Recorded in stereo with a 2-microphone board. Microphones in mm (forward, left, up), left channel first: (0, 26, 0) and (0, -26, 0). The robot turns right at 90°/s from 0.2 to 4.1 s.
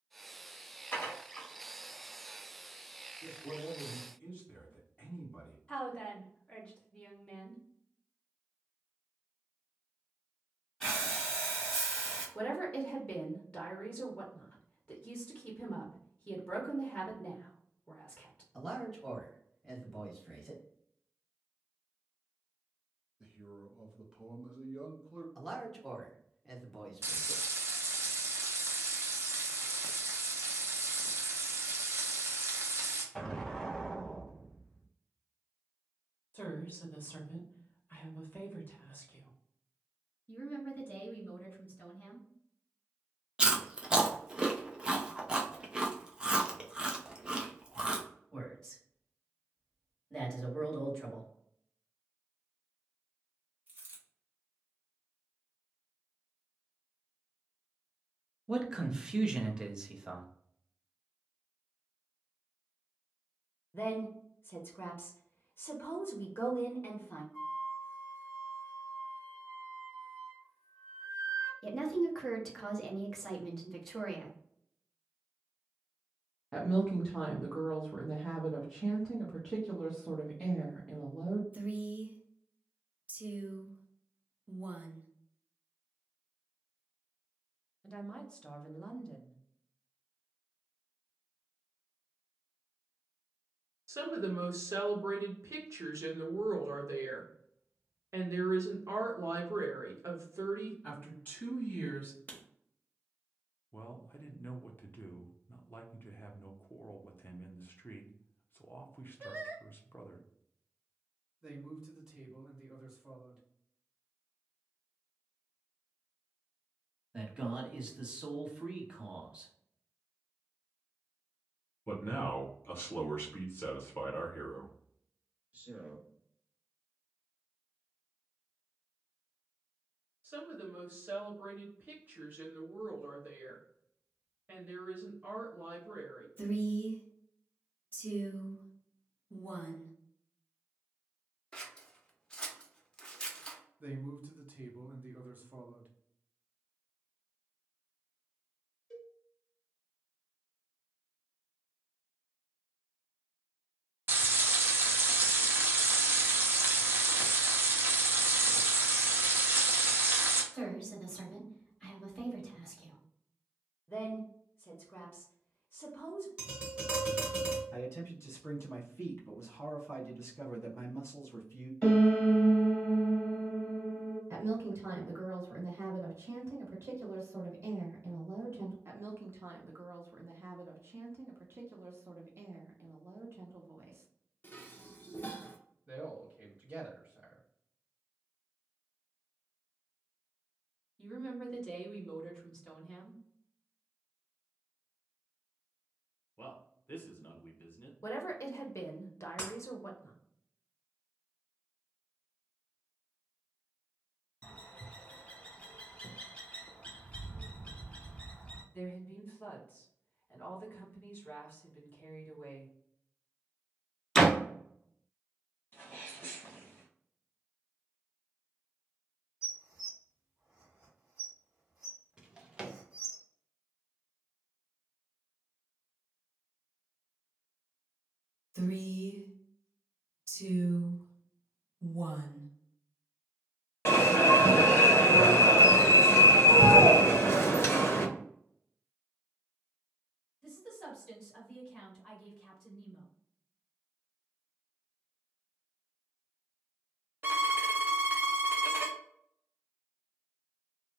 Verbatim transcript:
Yet what evidence is there that anybody... Hallodan, urged the young man. Whatever it had been, diaries or whatnot, that used to keep him up, he had broken the habit now, whereas kept. A large order, as the boys phrase it. The hero of the poem is a young clerk. A large order, as the boys phrase it. Sir, said the servant, I have a favor to ask you. You remember the day we motored from Stoneham? Words. That is a world-old trouble. What confusion it is, he thought. Then, said Scraps, suppose we go in and find... Yet nothing occurred to cause any excitement in Victoria. At milking time, the girls were in the habit of chanting a particular sort of air in a low... Three, two, one. And I might starve in London. Some of the most celebrated pictures in the world are there. And there is an art library of thirty... After two years... Well, I didn't know what to do, not liking to have no quarrel with him in the street, so off we started for his brother. They moved to the table and the others followed. That God is the sole free cause. But now, a slower speed satisfied our hero. So... Some of the most celebrated pictures in the world are there. And there is an art library. Three, two, one. They moved to the table and the others followed. Sir, said the servant, I have a favor to ask you. Then, said Scraps, suppose... I attempted to spring to my feet, but was horrified to discover that my muscles refused... At milking time, the girls were in the habit of chanting a particular sort of air in a low, gentle... At milking time, the girls were in the habit of chanting a particular sort of air in a low, gentle voice. They all came together, sir. You remember the day we motored from Stoneham? Well, this is an ugly business. Whatever it had been, diaries or whatnot. There had been floods, and all the company's rafts had been carried away. Three, two, one. This is the substance of the account I gave Captain Nemo.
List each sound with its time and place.
0.9 s dishes clattering: 40° left (ahead or behind), 1.0 m; by 1.5 s 55° left (ahead or behind), 1.0 m
3.2 s a man speaking: 65° left, 1.4 m; by 5.6 s 145° left, 1.4 m
5.7 s a woman speaking: 25° left (ahead or behind), 0.7 m
10.8 s breathing: 10° left (ahead or behind), 1.6 m
12.3 s a woman speaking: 20° left (ahead or behind), 0.7 m
18.5 s a man speaking: 5° left (ahead or behind), 1.0 m
23.2 s a man speaking: 15° right (ahead or behind), 0.5 m
25.4 s a man speaking: 5° left (ahead or behind), 0.7 m
27.0 s frying: 55° right (ahead or behind), 0.7 m
33.1 s an explosion: 10° left (ahead or behind), 0.6 m
36.3 s a woman speaking: 35° left (ahead or behind), 1.0 m
40.3 s a woman speaking: 40° left (ahead or behind), 1.7 m
43.4 s chewing: 15° right (ahead or behind), 0.5 m
48.3 s a man speaking: 15° left (ahead or behind), 1.5 m
53.7 s a dropped coin: 40° right (ahead or behind), 0.9 m
58.5 s a man speaking: 15° right (ahead or behind), 0.6 m
63.7 s a woman speaking: 45° left (ahead or behind), 0.6 m
67.3 s a flute: 10° right (ahead or behind), 1.5 m
71.6 s a woman speaking: 5° left (ahead or behind), 0.8 m
76.5 s a woman speaking: 5° left (ahead or behind), 0.6 m
81.5 s a woman speaking: 30° right (ahead or behind), 0.6 m
87.8 s a woman speaking: 20° left (ahead or behind), 0.6 m
93.9 s a woman speaking: 75° right (ahead or behind), 0.7 m
100.8 s a woman speaking: 35° left (ahead or behind), 1.7 m
102.3 s writing: 30° left (ahead or behind), 0.8 m
103.7 s a man speaking: 45° left (ahead or behind), 0.6 m
109.2 s singing: 45° right (ahead or behind), 1.1 m
111.4 s a man speaking: 10° right (ahead or behind), 1.4 m
117.1 s a man speaking: 20° right (ahead or behind), 1.0 m
121.9 s a man speaking: 45° left (ahead or behind), 0.8 m
125.5 s a man speaking: 30° right (ahead or behind), 1.0 m
130.2 s a woman speaking: 35° right (ahead or behind), 1.1 m
136.4 s a woman speaking: 40° left (ahead or behind), 1.2 m
141.5 s scissors: 15° left (ahead or behind), 0.7 m
143.8 s a man speaking: 35° right (ahead or behind), 0.7 m
148.9 s a cowbell: 15° left (ahead or behind), 0.9 m
154.1 s frying: 45° right (ahead or behind), 0.7 m
160.5 s a woman speaking: 15° left (ahead or behind), 1.5 m
163.9 s a woman speaking: 30° left (ahead or behind), 0.7 m
166.4 s tapping: 15° right (ahead or behind), 1.4 m
167.7 s a man speaking: 60° left (ahead or behind), 0.9 m
171.8 s a piano: 15° left (ahead or behind), 1.7 m
174.3 s a woman speaking: 60° right (ahead or behind), 1.1 m
178.8 s a woman speaking: 55° right (ahead or behind), 0.8 m
184.4 s dishes clattering: 45° left (ahead or behind), 0.6 m
185.9 s a man speaking: 20° right (ahead or behind), 1.3 m
191.0 s a woman speaking: 10° left (ahead or behind), 1.2 m
196.4 s a man speaking: 40° left (ahead or behind), 0.8 m
198.0 s a woman speaking: 70° left (ahead or behind), 0.6 m
199.4 s breaking glass: 15° left (ahead or behind), 1.8 m
204.4 s a bird: 25° left (ahead or behind), 0.7 m
208.7 s a woman speaking: 35° left (ahead or behind), 1.5 m
214.2 s a door slam: 5° left (ahead or behind), 0.6 m
215.7 s a sneeze: 40° left (ahead or behind), 1.3 m
219.4 s dishes clattering: 10° right (ahead or behind), 1.6 m
222.2 s a drawer: 15° right (ahead or behind), 0.6 m
228.5 s a woman speaking: 65° right (ahead or behind), 1.1 m
233.8 s an alarm: 55° left (ahead or behind), 0.6 m
240.4 s a woman speaking: 15° left (ahead or behind), 1.5 m
247.2 s a violin: 45° right (ahead or behind), 0.6 m